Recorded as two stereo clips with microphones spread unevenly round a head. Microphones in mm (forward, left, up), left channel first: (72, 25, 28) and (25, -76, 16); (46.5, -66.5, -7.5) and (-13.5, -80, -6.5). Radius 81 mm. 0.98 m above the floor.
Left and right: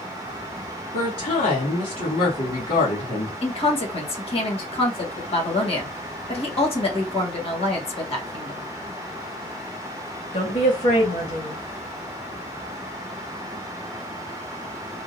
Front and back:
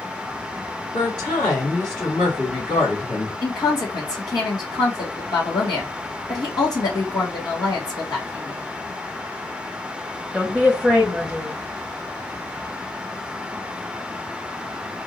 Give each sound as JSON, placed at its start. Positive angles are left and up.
{"t": 0.9, "sound": "a woman speaking", "azimuth_deg": 65, "distance_m": 1.9}
{"t": 3.4, "sound": "a woman speaking", "azimuth_deg": 30, "distance_m": 1.7}
{"t": 10.3, "sound": "a woman speaking", "azimuth_deg": 105, "distance_m": 1.3}